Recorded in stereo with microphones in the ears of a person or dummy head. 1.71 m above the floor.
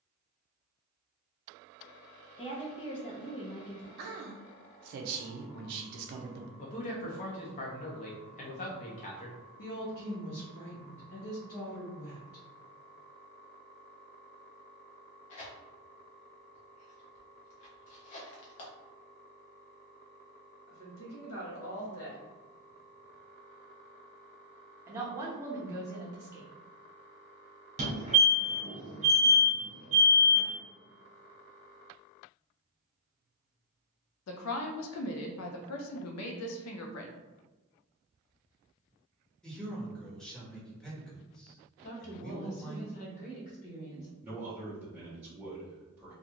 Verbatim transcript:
said she when she discovered the Laputa performed his part nobly, and without being captured. The old king was frightened, and his daughter wept. I've been thinking about it all day. And not one woman goes in at this gate. The crime was committed by the person who made this fingerprint. The Huron girls shall make you petticoats. Doctor Wallace, who has had great experience. No other of the Benedicts would, perhaps.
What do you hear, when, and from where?
2.4 s a woman speaking: 30° left (ahead or behind), 0.8 m
4.0 s a man speaking: 55° right (ahead or behind), 0.6 m
6.6 s a man speaking: 30° left (ahead or behind), 0.6 m
9.6 s a woman speaking: 55° left (ahead or behind), 0.6 m
15.3 s tearing paper: 40° left (ahead or behind), 0.6 m
20.7 s a woman speaking: 65° left (ahead or behind), 1.1 m
24.9 s a woman speaking: 15° right (ahead or behind), 0.6 m
27.8 s a fire alarm: 45° right (ahead or behind), 1.4 m
34.3 s a woman speaking: 75° left (ahead or behind), 0.5 m
39.4 s a man speaking: 5° left (ahead or behind), 1.1 m
41.8 s a woman speaking: 40° left (ahead or behind), 1.1 m
44.2 s a man speaking: 10° right (ahead or behind), 0.9 m